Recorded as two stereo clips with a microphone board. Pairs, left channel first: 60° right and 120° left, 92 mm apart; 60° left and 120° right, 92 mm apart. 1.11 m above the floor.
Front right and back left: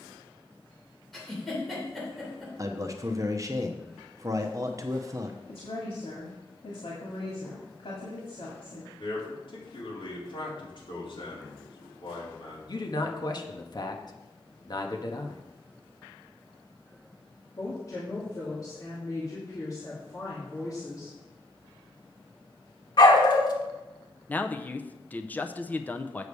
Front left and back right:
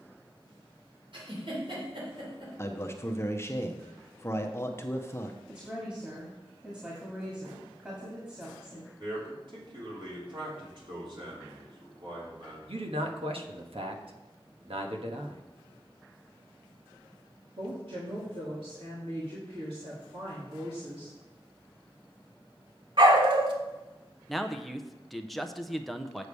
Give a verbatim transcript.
I blushed for very shame, for I ought to have thought. It's ready, sir. It's like a razor. Cuts it itself, sir. They are particularly attractive to those animals, replied the man. You did not question the fact. Neither did I. Both General Phillips and Major Pierce have fine voices. Now the youth did just as he had done twice.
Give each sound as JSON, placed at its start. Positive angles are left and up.
{"t": 1.1, "sound": "a giggle", "azimuth_deg": -145, "distance_m": 3.0}
{"t": 2.6, "sound": "a man speaking", "azimuth_deg": 105, "distance_m": 0.8}
{"t": 5.5, "sound": "a woman speaking", "azimuth_deg": -45, "distance_m": 2.0}
{"t": 9.0, "sound": "a man speaking", "azimuth_deg": -90, "distance_m": 3.5}
{"t": 12.7, "sound": "a man speaking", "azimuth_deg": -105, "distance_m": 1.2}
{"t": 17.6, "sound": "a woman speaking", "azimuth_deg": -110, "distance_m": 2.0}
{"t": 23.0, "sound": "a dog barking", "azimuth_deg": -90, "distance_m": 1.1}
{"t": 24.3, "sound": "a man speaking", "azimuth_deg": -30, "distance_m": 0.6}